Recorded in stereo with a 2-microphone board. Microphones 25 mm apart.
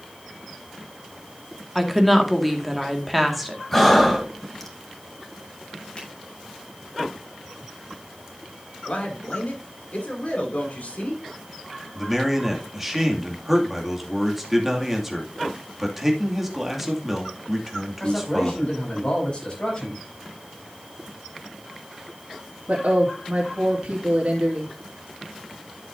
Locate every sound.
1.8 s a woman speaking: centre (ahead or behind), 2 m
3.7 s breathing: 10° left (ahead or behind), 2 m
6.0 s a finger snap: 45° left (ahead or behind), 7.5 m
8.9 s a man speaking: 75° left (ahead or behind), 3 m
11.9 s a man speaking: 10° right (ahead or behind), 2.5 m
18.0 s a man speaking: 40° left (ahead or behind), 8 m
22.7 s a woman speaking: 75° right (ahead or behind), 2.5 m